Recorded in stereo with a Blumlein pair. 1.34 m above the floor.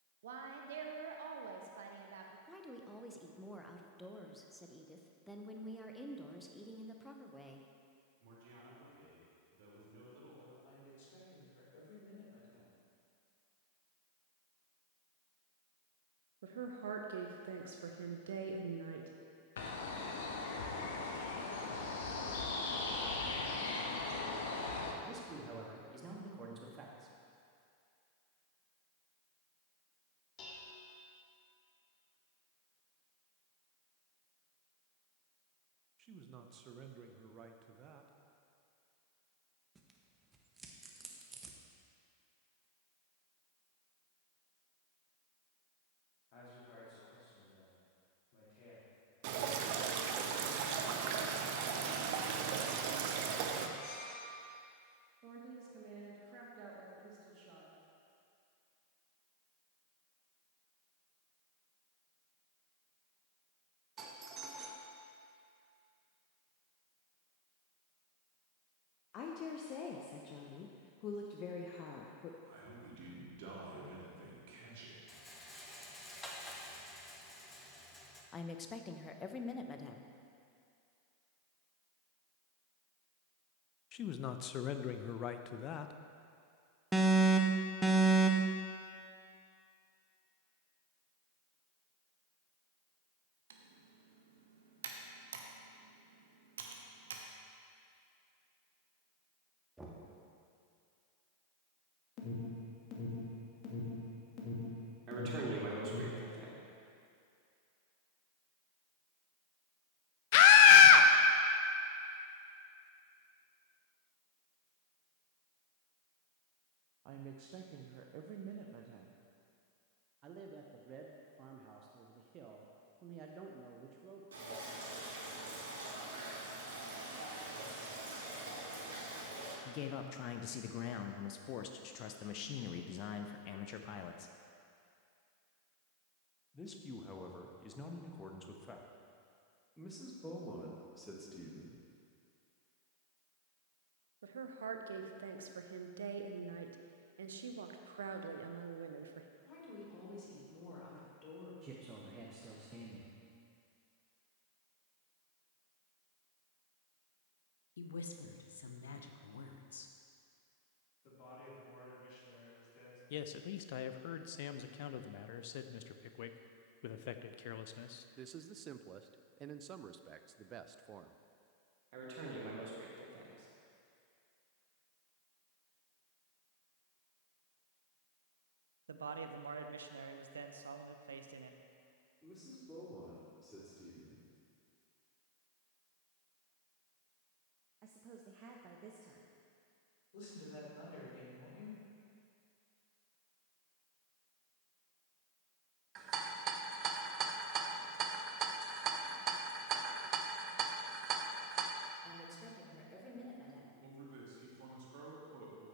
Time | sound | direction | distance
0.2 | a woman speaking | 60° right | 0.7 m
2.5 | a woman speaking | straight ahead | 1.2 m
8.2 | a man speaking | 50° right | 3 m
10.6 | a woman speaking | 55° left | 4 m
16.4 | a woman speaking | 60° right | 0.7 m
19.6 | a bird | 60° left | 1.2 m
25.0 | a man speaking | 25° right | 2 m
30.4 | dishes clattering | 30° left | 1.7 m
36.0 | a man speaking | 30° right | 1.0 m
39.8 | tearing paper | 15° right | 1.1 m
46.3 | a man speaking | 50° left | 2.5 m
49.2 | dripping | 50° right | 0.9 m
53.8 | a squeak | 50° left | 3 m
55.2 | a woman speaking | 35° right | 2.5 m
64.0 | a doorbell | 30° right | 1.3 m
69.1 | a woman speaking | 35° left | 0.9 m
72.5 | a man speaking | 55° right | 2.5 m
75.1 | a rattle | 10° left | 1.6 m
78.3 | a woman speaking | 20° left | 0.9 m
83.9 | a man speaking | 30° left | 0.7 m
86.9 | an alarm | 5° right | 0.9 m
93.5 | typing on a keyboard | 60° right | 1.0 m
99.8 | knocking | 5° right | 1.5 m
102.2 | an alarm | 35° left | 1.8 m
105.1 | a man speaking | 35° right | 3 m
110.3 | a scream | 50° left | 0.9 m
117.0 | a woman speaking | 45° right | 0.7 m
120.2 | a man speaking | 35° right | 0.9 m
124.3 | dripping | 70° right | 2 m
129.7 | a man speaking | 40° left | 0.6 m
136.5 | a man speaking | 15° left | 1.3 m
139.8 | a man speaking | straight ahead | 2 m
144.2 | a woman speaking | 65° right | 0.7 m
149.4 | a woman speaking | 35° left | 4 m
151.6 | a man speaking | 20° right | 1.5 m
157.8 | a woman speaking | 65° left | 0.8 m
161.0 | a man speaking | 45° left | 4 m
163.1 | a man speaking | 55° left | 0.6 m
168.2 | a man speaking | 30° right | 0.5 m
171.9 | a man speaking | 50° right | 2.5 m
178.9 | a man speaking | 70° right | 0.6 m
182.2 | a man speaking | 10° left | 4 m
187.8 | a woman speaking | 35° right | 1.1 m
190.1 | a woman speaking | 55° left | 4 m
195.9 | a rattle | 30° right | 0.9 m
202.0 | a woman speaking | 10° left | 3.5 m
203.8 | a man speaking | 50° right | 2.5 m